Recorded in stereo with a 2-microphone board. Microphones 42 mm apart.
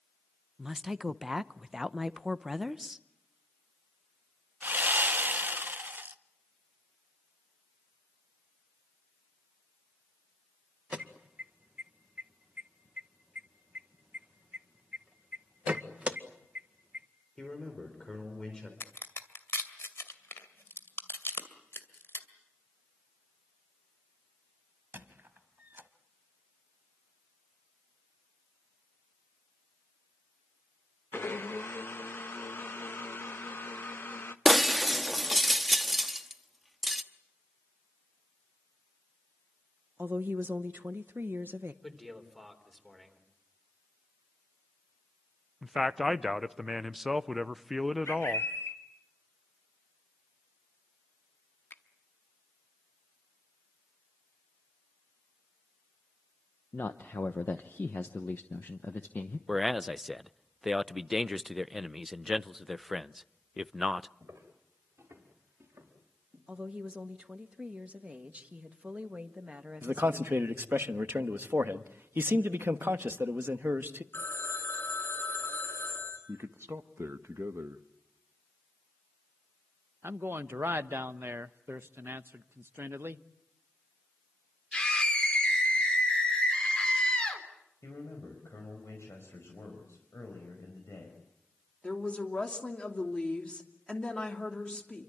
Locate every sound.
0.6 s a woman speaking: 5° right (ahead or behind), 0.8 m
4.6 s sawing: 40° right (ahead or behind), 0.9 m
10.9 s an alarm: 25° right (ahead or behind), 2.0 m
17.4 s a man speaking: 15° left (ahead or behind), 4.5 m
18.8 s a crack: 60° left (ahead or behind), 2.5 m
24.9 s a squeak: 50° right (ahead or behind), 1.4 m
31.1 s a blender: 50° left (ahead or behind), 1.1 m
34.5 s breaking glass: centre (ahead or behind), 1.2 m
40.0 s a woman speaking: 45° right (ahead or behind), 1.0 m
41.8 s a man speaking: centre (ahead or behind), 3.5 m
45.6 s a man speaking: 5° right (ahead or behind), 0.7 m
48.1 s a bird: 85° left, 2.5 m
51.7 s a finger snap: 55° left (ahead or behind), 1.4 m
56.7 s a man speaking: 50° left (ahead or behind), 0.9 m
59.5 s a man speaking: 5° right (ahead or behind), 0.5 m
64.2 s footsteps: 70° right (ahead or behind), 6 m; by 66.4 s 55° right (ahead or behind), 8 m
66.5 s a woman speaking: 25° right (ahead or behind), 1.6 m
69.8 s a man speaking: 50° right (ahead or behind), 1.2 m
74.1 s a phone ringing: 55° left (ahead or behind), 7 m
76.3 s a man speaking: 70° right (ahead or behind), 1.0 m
80.0 s a man speaking: 55° right (ahead or behind), 0.9 m
84.7 s a scream: 20° left (ahead or behind), 4 m
87.8 s a man speaking: 90° left, 4.5 m
91.8 s a woman speaking: 20° left (ahead or behind), 3 m